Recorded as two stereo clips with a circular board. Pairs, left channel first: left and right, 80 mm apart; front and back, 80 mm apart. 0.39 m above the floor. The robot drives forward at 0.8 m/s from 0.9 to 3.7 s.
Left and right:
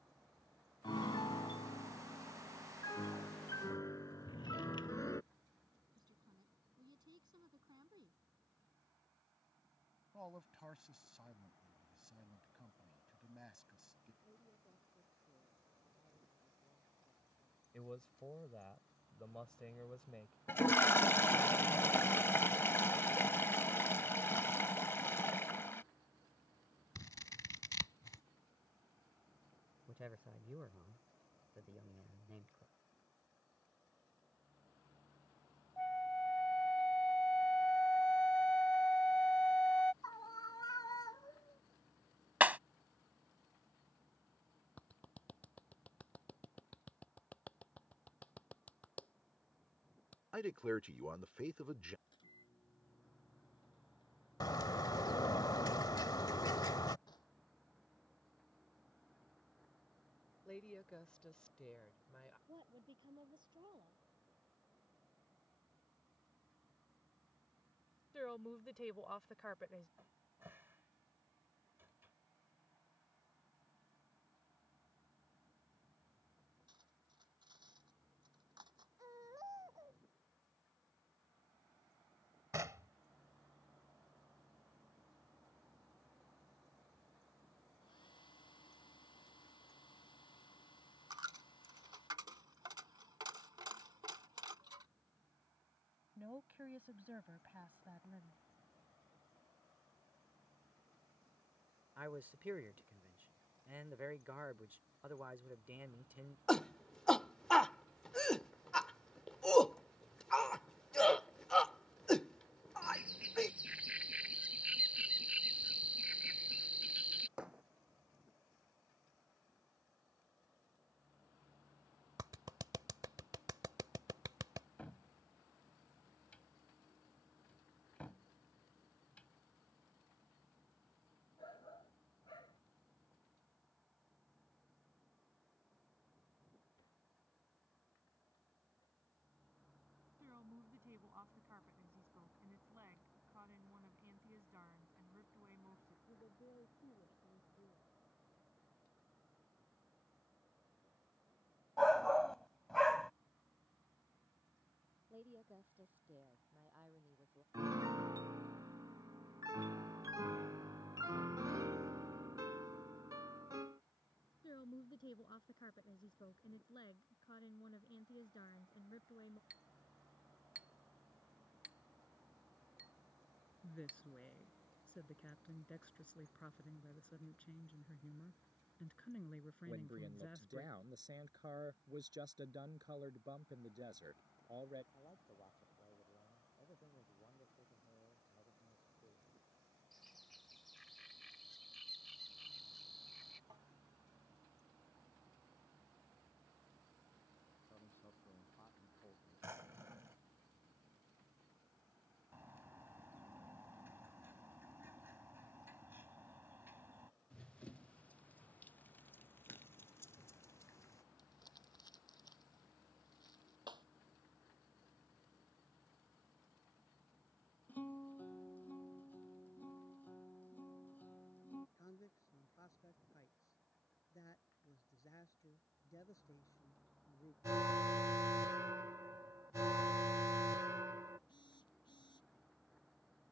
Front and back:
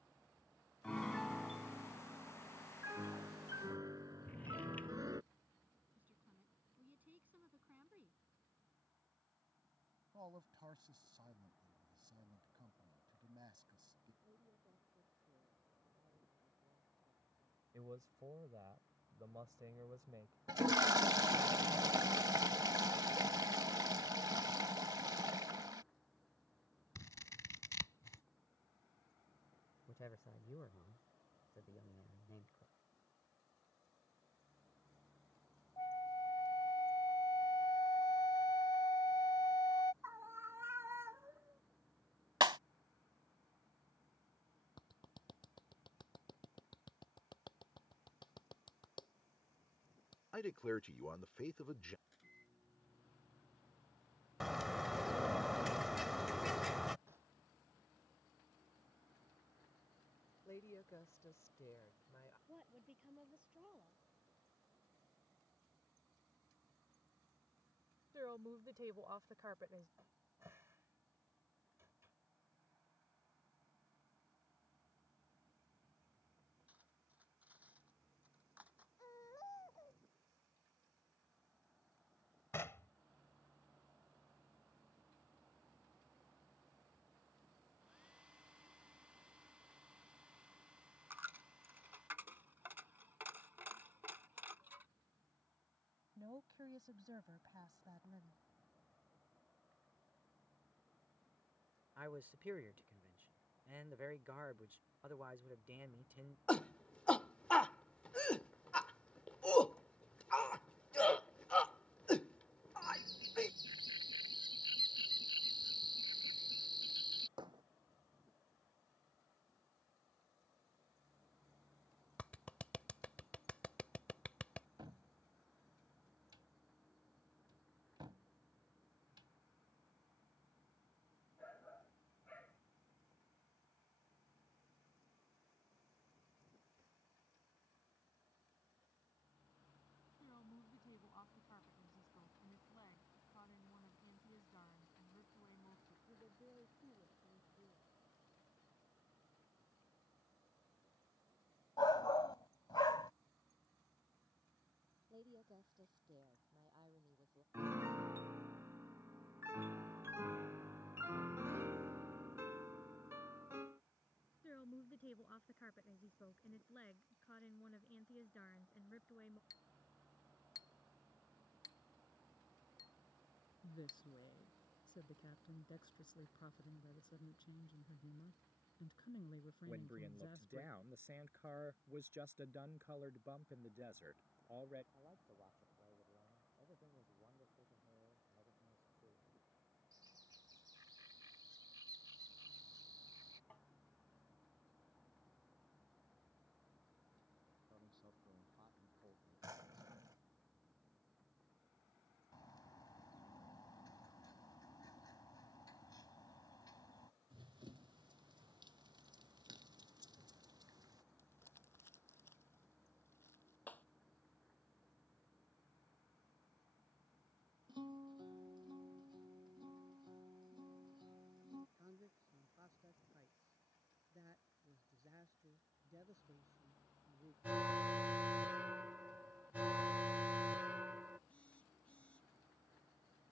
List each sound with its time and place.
0.8 s a piano: 80° left; by 5.2 s 140° left
4.2 s a drawer: 70° left
6.0 s a woman speaking: 115° right
10.1 s a man speaking: 170° right
14.2 s a woman speaking: 160° left
17.7 s a man speaking: 170° left
20.5 s a toilet flushing: 150° left
26.9 s scissors: 50° left
29.9 s a man speaking: 25° right
35.8 s a flute: 15° left
40.0 s a scream: 125° left
42.4 s breaking glass: 160° right
44.8 s a clap: 20° left
50.3 s a man speaking: 45° right
52.1 s a microwave: 90° left
54.4 s a bird: 95° left
57.1 s knocking: 120° left
60.5 s a woman speaking: 20° left
62.5 s a woman speaking: 105° right
68.1 s a woman speaking: 175° left
70.0 s a cupboard door: 140° right
76.7 s cutlery clinking: 110° right
79.0 s a baby crying: 45° right
82.5 s knocking: 50° right
87.8 s a hair dryer: 100° left
91.1 s a dropped coin: 115° right
96.2 s a woman speaking: 155° right
102.0 s a man speaking: 135° right
106.5 s a shout: 30° left
112.8 s a bird: 165° right
117.4 s hammering: 165° right
122.2 s a clap: 70° right
124.8 s a cupboard door: 165° left
131.4 s a shout: 70° left
136.8 s a sliding door: 125° left
140.2 s a woman speaking: 30° right
146.1 s a woman speaking: 90° left
151.8 s a shout: 10° left
155.1 s a woman speaking: 155° right
157.5 s a piano: 125° right
164.4 s a woman speaking: 70° left
169.5 s a clink: 20° right
173.6 s a woman speaking: 15° left
179.7 s a man speaking: 120° right
184.9 s a man speaking: 125° left
189.9 s a bird: straight behind
193.5 s tapping: 70° right
197.7 s a man speaking: 155° left
199.4 s a drawer: 140° right
202.3 s a bird: 30° right
207.3 s running footsteps: 170° left; by 211.1 s 140° left
211.2 s crumpling: 60° left
213.7 s breaking glass: 70° right
217.7 s a guitar: 160° left
221.8 s a man speaking: 135° left
227.4 s an alarm: 120° right
231.3 s a phone buzzing: 75° left